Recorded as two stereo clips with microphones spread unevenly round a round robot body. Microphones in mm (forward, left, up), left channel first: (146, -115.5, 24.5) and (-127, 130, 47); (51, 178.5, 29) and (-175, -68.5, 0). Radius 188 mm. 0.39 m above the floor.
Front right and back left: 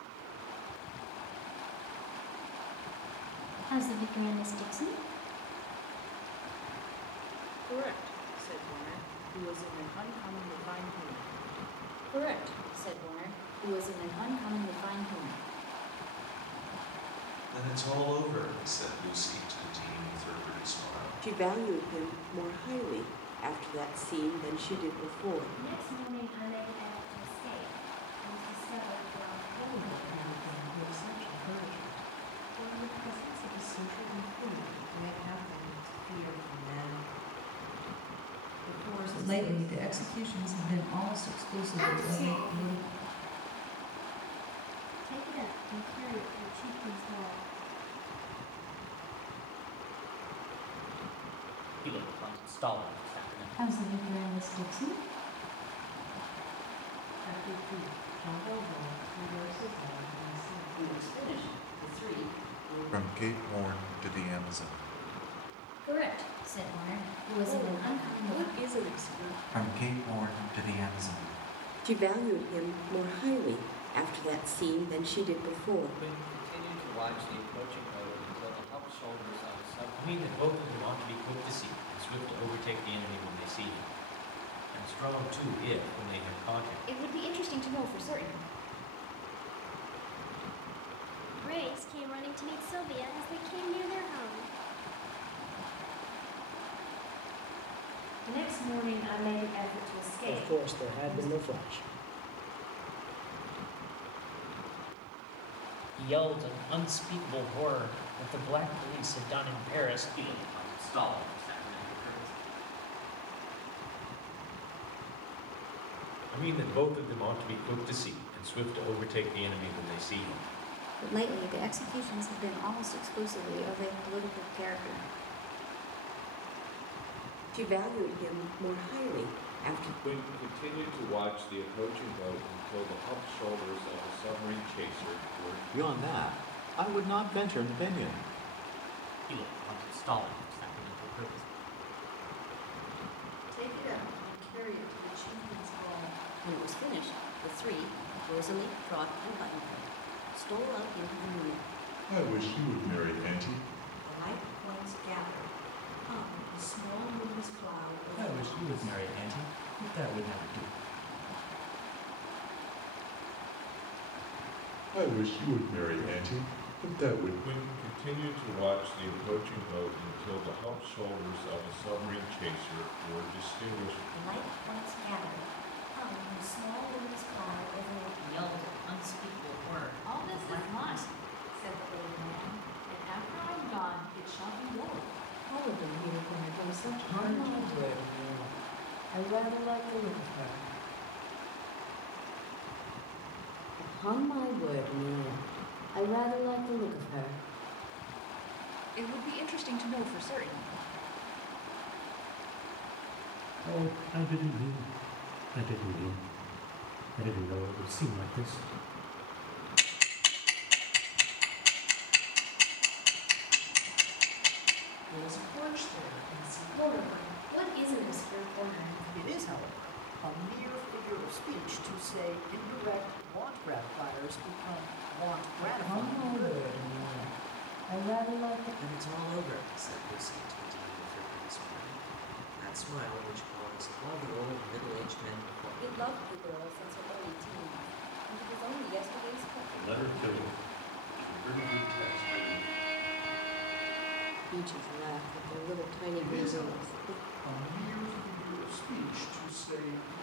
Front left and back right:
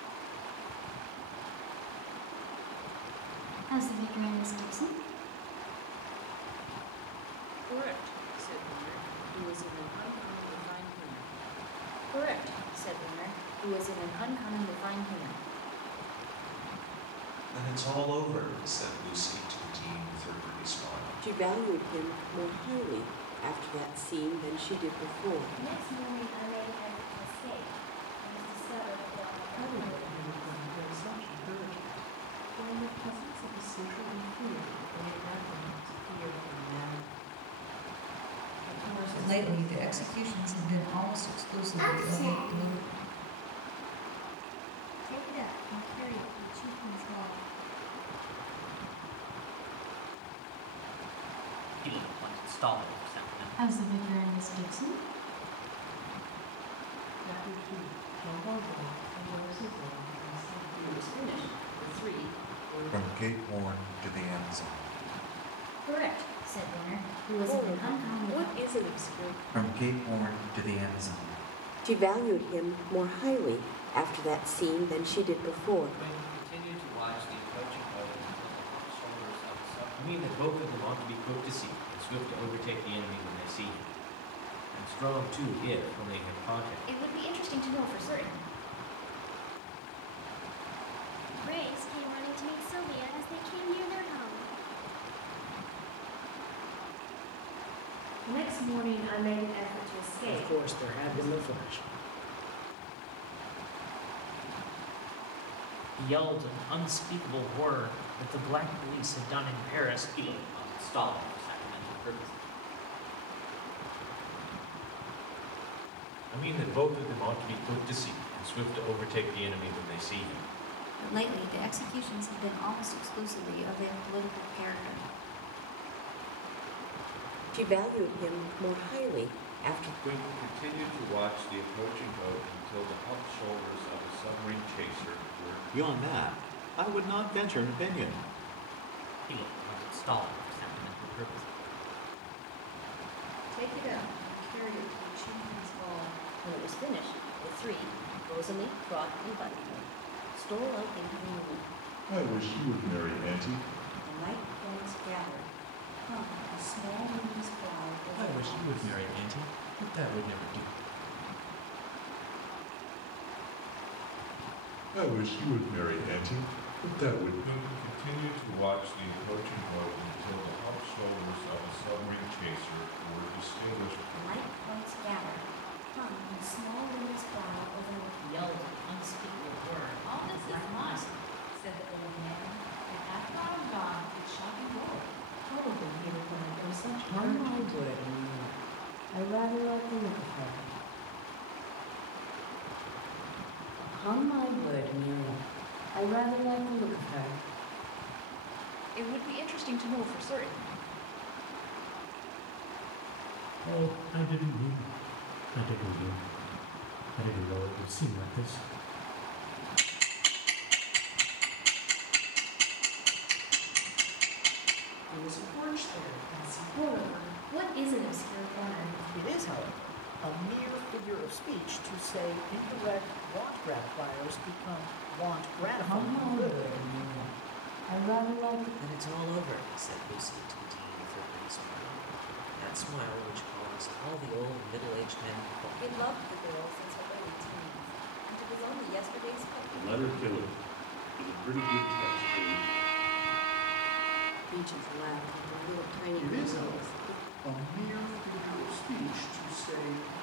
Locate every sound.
3.7 s a woman speaking: 90° right, 2.5 m
7.7 s a woman speaking: 120° right, 1.0 m
12.1 s a woman speaking: 65° left, 1.4 m
17.5 s a man speaking: 55° right, 5.5 m
21.2 s a woman speaking: 115° right, 1.1 m
25.6 s a woman speaking: 15° left, 4.5 m
29.5 s a woman speaking: 60° right, 3.5 m
34.9 s a woman speaking: 65° right, 2.5 m
39.1 s a woman speaking: 130° right, 3 m
41.8 s a child speaking: 5° left, 4.5 m
45.0 s a woman speaking: 75° left, 3.5 m
51.8 s a man speaking: 120° right, 2 m
53.6 s a woman speaking: 120° right, 3.5 m
57.2 s a woman speaking: 25° right, 3 m
60.8 s a woman speaking: 5° right, 6.5 m
62.9 s a man speaking: 10° right, 1.1 m
65.8 s a woman speaking: 15° right, 4.5 m
67.5 s a woman speaking: 95° left, 1.2 m
69.5 s a man speaking: 15° right, 3.5 m
71.8 s a woman speaking: 125° left, 0.9 m
76.0 s a man speaking: 35° left, 3 m
80.0 s a man speaking: 10° right, 2.5 m
86.9 s a woman speaking: 20° left, 1.3 m
91.4 s a woman speaking: 40° left, 1.2 m
98.3 s a woman speaking: 80° right, 2.5 m
100.3 s a man speaking: 65° left, 1.0 m
106.0 s a man speaking: 30° left, 1.5 m
110.2 s a man speaking: 15° left, 5.5 m
116.3 s a man speaking: straight ahead, 1.9 m
121.0 s a woman speaking: 55° left, 1.1 m
127.5 s a woman speaking: 165° right, 1.0 m
130.0 s a man speaking: 100° right, 1.1 m
135.7 s a man speaking: 150° right, 0.8 m
139.3 s a man speaking: 105° left, 1.3 m
143.5 s a woman speaking: 60° right, 5 m
146.4 s a woman speaking: 45° right, 1.1 m
152.1 s a man speaking: 20° right, 1.4 m
154.1 s a woman speaking: 50° right, 5 m
158.2 s a man speaking: 135° right, 2.0 m
164.9 s a man speaking: 45° left, 1.5 m
167.4 s a man speaking: 70° left, 4 m
174.1 s a woman speaking: 70° right, 1.8 m
178.2 s a man speaking: 60° right, 4 m
180.1 s a woman speaking: 45° left, 3 m
185.5 s a woman speaking: 90° right, 1.5 m
186.9 s a woman speaking: 15° right, 1.8 m
193.8 s a woman speaking: 20° left, 1.4 m
199.0 s a woman speaking: 55° right, 1.1 m
203.7 s a man speaking: 75° left, 3 m
209.8 s ticking: 75° right, 1.0 m
215.1 s a woman speaking: 30° left, 4.5 m
216.8 s a woman speaking: 55° right, 5.5 m
219.1 s a man speaking: 115° left, 1.1 m
225.6 s a woman speaking: 120° right, 2.5 m
228.8 s a man speaking: 170° right, 1.6 m
235.8 s a woman speaking: 70° left, 1.8 m
239.7 s a man speaking: 45° right, 6.5 m
241.6 s a violin: 135° right, 1.1 m
244.4 s a woman speaking: 65° left, 0.9 m
246.2 s a man speaking: 10° right, 5 m